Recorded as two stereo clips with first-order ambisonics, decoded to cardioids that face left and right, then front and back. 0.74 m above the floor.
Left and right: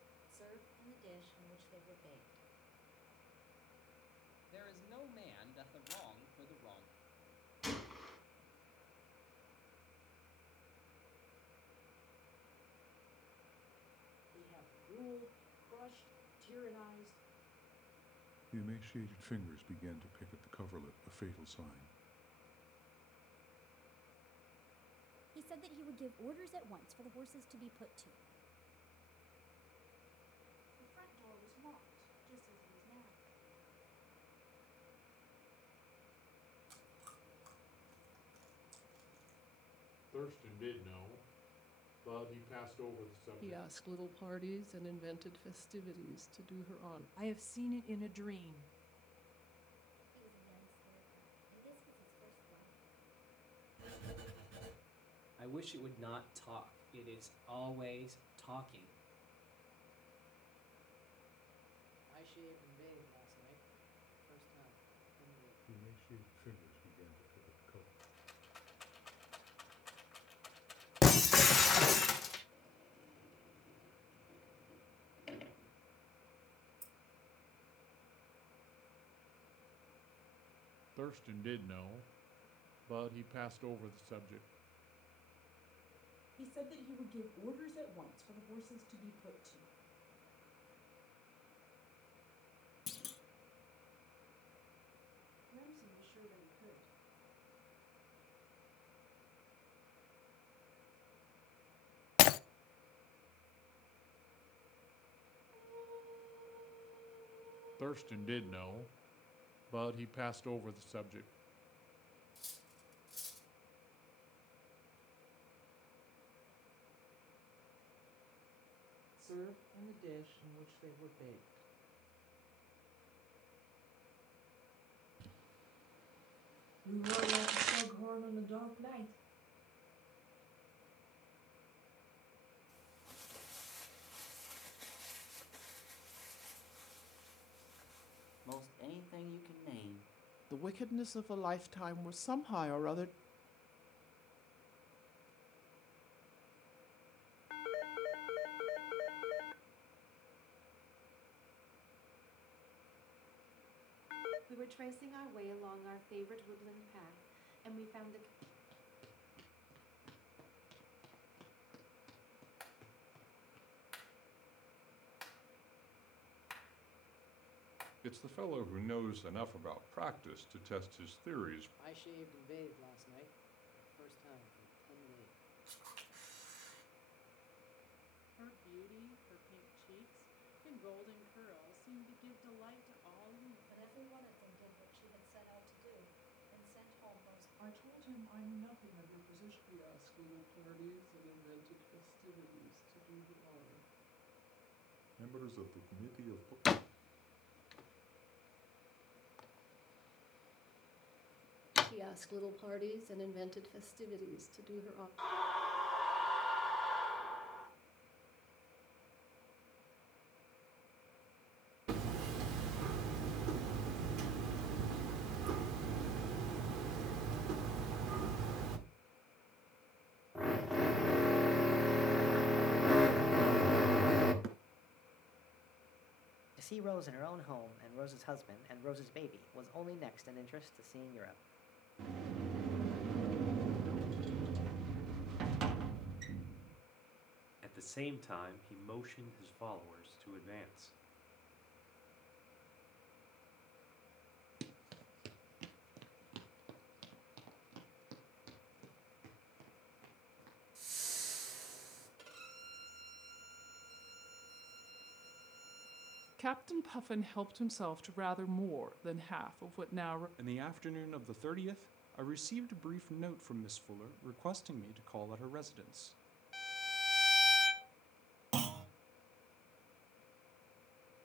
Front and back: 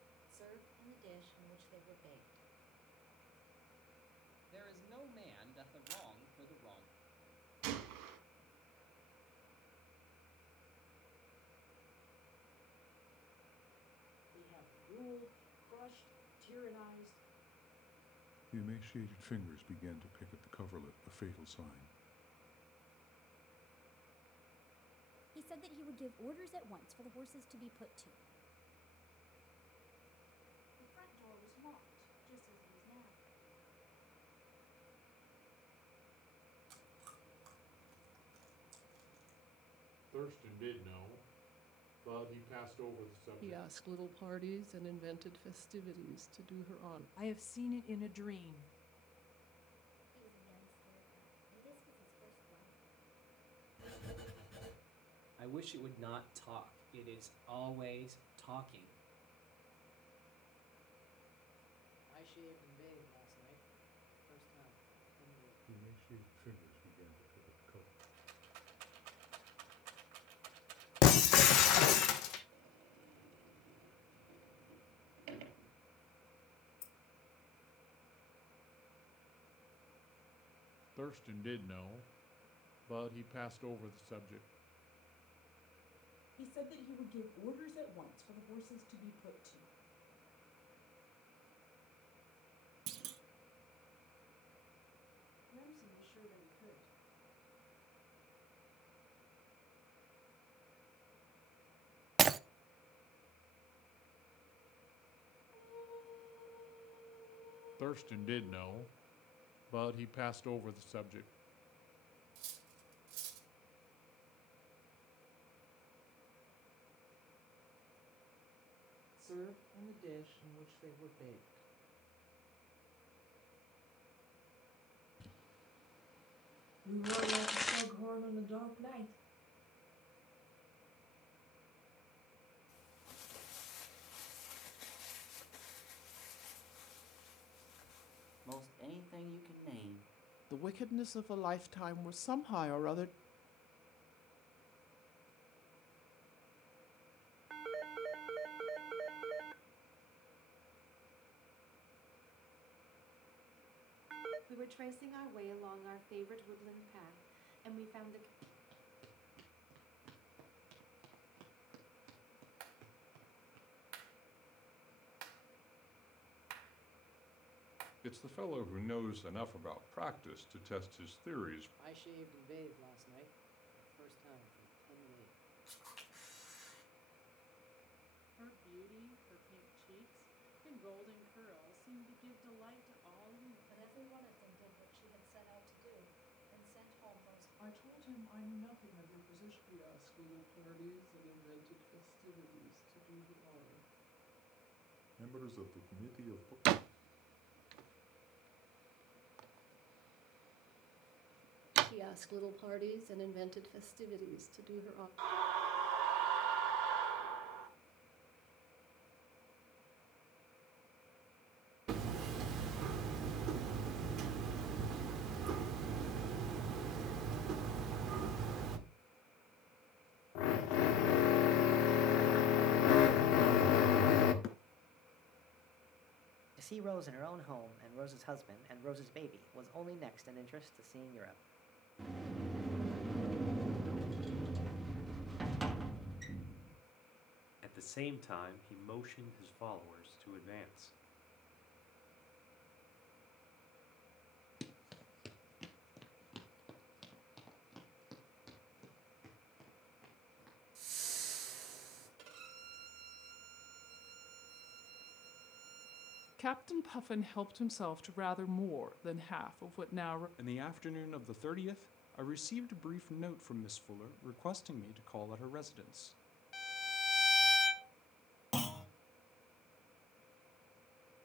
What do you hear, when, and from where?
0.3 s a woman speaking: 145° right, 3 m; by 2.4 s 165° right, 2.5 m
4.5 s a man speaking: 105° left, 1.6 m
5.9 s a camera shutter: 165° left, 2.5 m
7.6 s a gunshot: 175° right, 2 m
14.3 s a man speaking: 30° left, 2 m
18.5 s a man speaking: 5° right, 0.6 m
25.4 s a woman speaking: 90° right, 0.5 m
30.8 s a woman speaking: 40° right, 4.5 m
36.7 s chewing: 135° right, 4.5 m
40.1 s a man speaking: 160° left, 2 m
43.4 s a woman speaking: 170° right, 0.5 m
47.2 s a woman speaking: 5° right, 0.7 m
50.1 s a woman speaking: 90° right, 8 m
53.8 s writing: 85° right, 7 m
55.4 s a man speaking: 160° right, 1.6 m
62.1 s a man speaking: 45° right, 2 m
65.7 s a man speaking: 130° left, 1.5 m
68.0 s a rattle: 170° left, 2 m
71.0 s breaking glass: 15° left, 1.5 m
72.5 s a sliding door: 170° left, 3.5 m
76.8 s keys jangling: 15° right, 1.2 m
81.0 s a man speaking: 85° right, 0.5 m
86.4 s a woman speaking: straight ahead, 3 m
92.9 s a clunk: 150° left, 0.9 m
95.5 s a woman speaking: 70° right, 4.5 m
102.2 s breaking glass: 110° left, 0.5 m
105.5 s a flute: 45° right, 3.5 m
107.8 s a man speaking: straight ahead, 0.6 m
112.3 s cutlery clinking: straight behind, 1.9 m
119.2 s a woman speaking: 120° right, 1.5 m
125.2 s crumpling: 75° right, 0.9 m
126.8 s a woman speaking: 95° right, 3.5 m
132.7 s crumpling: straight ahead, 1.2 m
138.4 s a man speaking: 90° left, 1.5 m
140.5 s a woman speaking: 25° left, 0.6 m
147.5 s a phone ringing: 115° left, 0.5 m
154.5 s a woman speaking: 140° right, 1.6 m
158.4 s running footsteps: 125° right, 3.5 m; by 163.6 s 160° left, 3 m
162.6 s a clap: 175° right, 1.9 m
168.0 s a man speaking: 85° right, 1.0 m
171.8 s a man speaking: 130° left, 1.3 m
175.7 s a camera shutter: 80° right, 7 m
178.4 s a woman speaking: 85° left, 1.3 m
183.7 s a woman speaking: 125° right, 4 m
187.6 s a woman speaking: 75° right, 6 m
189.7 s a woman speaking: 90° right, 7.5 m
195.2 s a man speaking: 105° right, 1.3 m
196.7 s a door slam: 160° left, 0.6 m
201.9 s a woman speaking: 175° right, 1.7 m
205.2 s a scream: straight behind, 3 m
211.9 s hammering: 130° right, 1.5 m
220.3 s a drill: 5° right, 1.7 m
224.4 s a thud: 45° right, 1.5 m
226.6 s a man speaking: 120° left, 0.9 m
232.0 s a sliding door: 105° right, 1.3 m
237.6 s a man speaking: straight ahead, 1.3 m
244.6 s running footsteps: 70° right, 0.7 m; by 250.6 s 95° right, 3.5 m
250.8 s a whoosh: 135° right, 3 m
252.2 s a violin: 145° right, 2.5 m
256.4 s a woman speaking: 30° right, 0.6 m
260.4 s a man speaking: 45° right, 0.7 m
266.5 s a violin: 5° left, 0.9 m
268.5 s a clunk: 75° right, 1.0 m